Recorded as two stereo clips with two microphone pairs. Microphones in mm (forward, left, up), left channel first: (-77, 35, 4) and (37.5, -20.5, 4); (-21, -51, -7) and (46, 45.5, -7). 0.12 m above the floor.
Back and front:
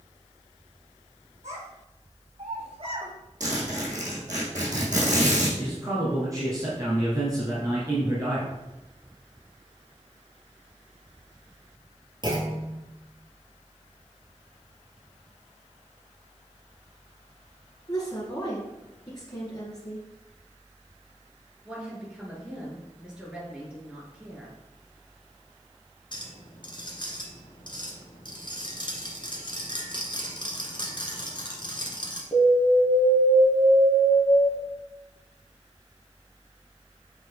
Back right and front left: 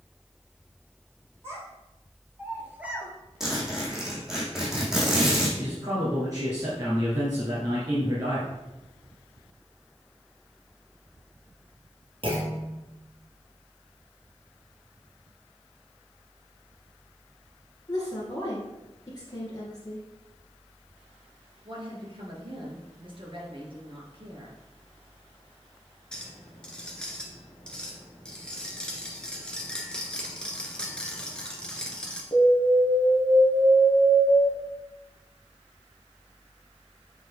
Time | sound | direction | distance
1.4 | a child speaking | 15° right | 3 m
3.4 | a zipper | 30° right | 3 m
5.6 | a man speaking | 20° left | 2 m
12.2 | a clunk | 25° left | 1.6 m
17.9 | a woman speaking | 165° right | 2 m
21.6 | a woman speaking | 55° left | 2.5 m
26.1 | a clink | 155° left | 1.2 m
32.3 | an alarm | 85° right | 2.5 m